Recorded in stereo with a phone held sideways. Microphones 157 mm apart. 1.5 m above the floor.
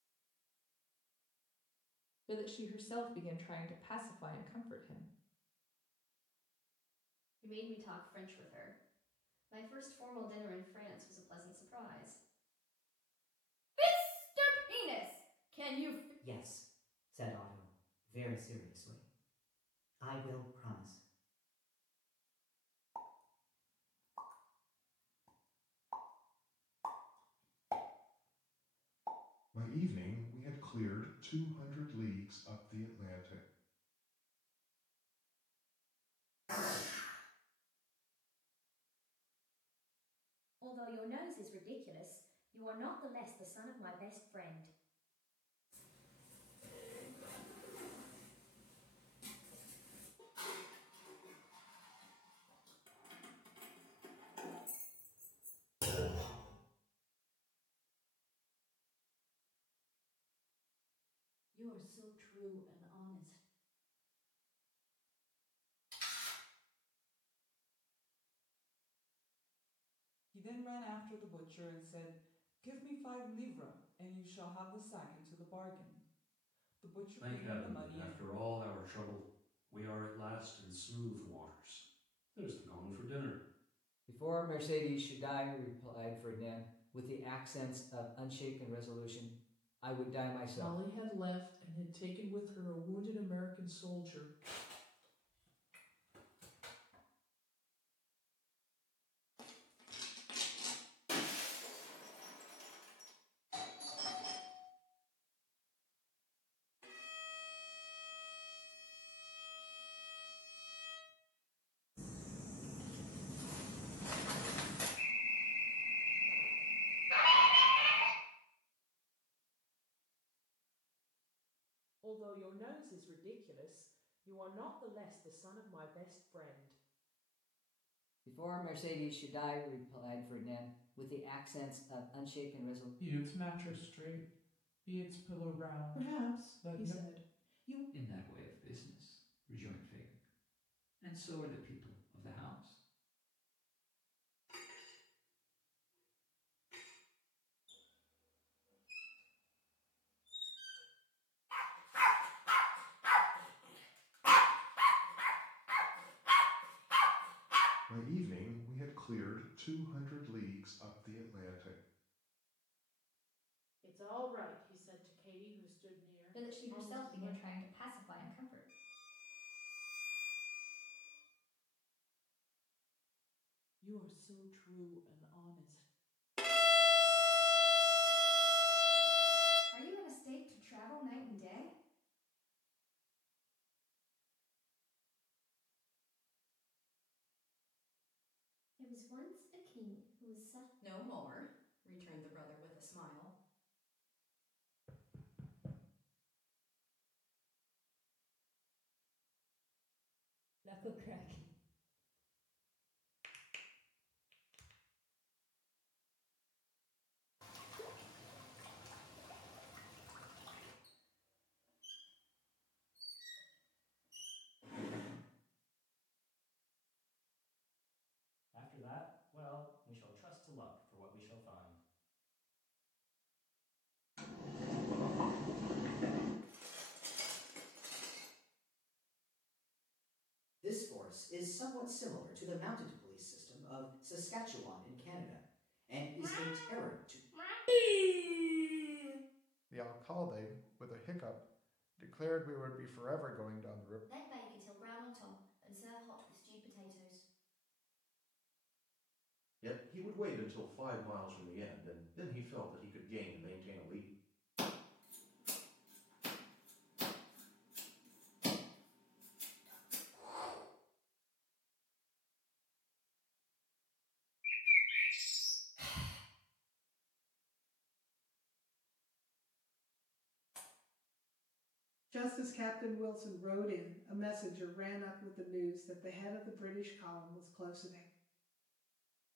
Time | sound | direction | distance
2.3 | a woman speaking | 35° left (ahead or behind) | 0.7 m
7.4 | a woman speaking | 50° right (ahead or behind) | 2.5 m
13.8 | a shout | 35° right (ahead or behind) | 1.0 m
16.2 | a man speaking | 50° left (ahead or behind) | 1.3 m
22.9 | a pop | 15° right (ahead or behind) | 0.7 m
29.5 | a man speaking | 85° left | 0.9 m
36.5 | a gunshot | 65° left (ahead or behind) | 1.5 m
40.6 | a man speaking | 75° right (ahead or behind) | 0.9 m
45.7 | a zipper | 85° left | 1.2 m
50.2 | dishes clattering | 25° left (ahead or behind) | 0.9 m
52.9 | keys jangling | 30° right (ahead or behind) | 0.8 m
55.8 | a clunk | 20° right (ahead or behind) | 1.1 m
61.5 | a woman speaking | 30° right (ahead or behind) | 1.8 m
65.9 | a camera shutter | 60° right (ahead or behind) | 2.5 m
70.3 | a woman speaking | 30° left (ahead or behind) | 1.0 m
77.2 | a man speaking | 25° right (ahead or behind) | 2 m
84.1 | a man speaking | 35° left (ahead or behind) | 0.8 m
90.6 | a woman speaking | 25° left (ahead or behind) | 1.2 m
94.4 | crushing | 55° right (ahead or behind) | 2 m
99.4 | a rattle | 25° left (ahead or behind) | 0.7 m
101.1 | breaking glass | 45° left (ahead or behind) | 1.4 m
103.5 | a doorbell | 60° left (ahead or behind) | 1.5 m
106.8 | a violin | 15° right (ahead or behind) | 1.5 m
112.0 | crumpling | 10° left (ahead or behind) | 1.3 m
115.0 | an alarm | 25° right (ahead or behind) | 2 m
117.1 | a scream | 75° left (ahead or behind) | 1.6 m
122.0 | a man speaking | 25° right (ahead or behind) | 0.5 m
128.3 | a man speaking | 35° left (ahead or behind) | 0.6 m
133.0 | a woman speaking | 45° left (ahead or behind) | 1.3 m
135.9 | a woman speaking | 45° left (ahead or behind) | 0.8 m
137.9 | a man speaking | 75° left (ahead or behind) | 1.9 m
144.5 | cutlery clinking | 45° left (ahead or behind) | 1.8 m
147.7 | a squeak | 25° right (ahead or behind) | 1.0 m
151.5 | a dog barking | 10° left (ahead or behind) | 0.9 m
157.9 | a man speaking | 15° right (ahead or behind) | 0.7 m
163.8 | a woman speaking | 40° right (ahead or behind) | 1.9 m
166.3 | a woman speaking | 35° left (ahead or behind) | 1.3 m
168.7 | a violin | 10° right (ahead or behind) | 1.0 m
173.8 | a woman speaking | 40° left (ahead or behind) | 0.8 m
176.4 | a violin | centre (ahead or behind) | 0.6 m
179.7 | a woman speaking | 80° left | 1.6 m
188.8 | a woman speaking | 40° right (ahead or behind) | 1.3 m
190.8 | a woman speaking | 75° left (ahead or behind) | 1.8 m
194.9 | knocking | 10° right (ahead or behind) | 0.6 m
200.7 | a crack | 50° right (ahead or behind) | 0.6 m
207.4 | a bird | 25° left (ahead or behind) | 0.6 m
210.8 | a squeak | 20° right (ahead or behind) | 0.7 m
214.6 | a drawer | 55° left (ahead or behind) | 1.7 m
218.5 | a man speaking | 50° left (ahead or behind) | 1.6 m
224.2 | boiling | 75° right (ahead or behind) | 2 m
226.4 | dishes clattering | 15° right (ahead or behind) | 0.5 m
230.6 | a man speaking | 45° right (ahead or behind) | 2 m
236.2 | a cat meowing | 15° left (ahead or behind) | 0.7 m
237.7 | singing | 15° right (ahead or behind) | 0.7 m
239.7 | a man speaking | centre (ahead or behind) | 0.6 m
244.1 | a woman speaking | 25° right (ahead or behind) | 2.0 m
249.6 | a man speaking | 60° right (ahead or behind) | 1.8 m
254.6 | scissors | 45° right (ahead or behind) | 2.5 m
260.1 | a whoosh | 20° right (ahead or behind) | 1.6 m
264.4 | a bird | 45° left (ahead or behind) | 2 m
265.8 | breathing | 80° right | 1.0 m
270.6 | a pop | 5° right (ahead or behind) | 0.6 m
272.1 | a woman speaking | 65° right (ahead or behind) | 2.0 m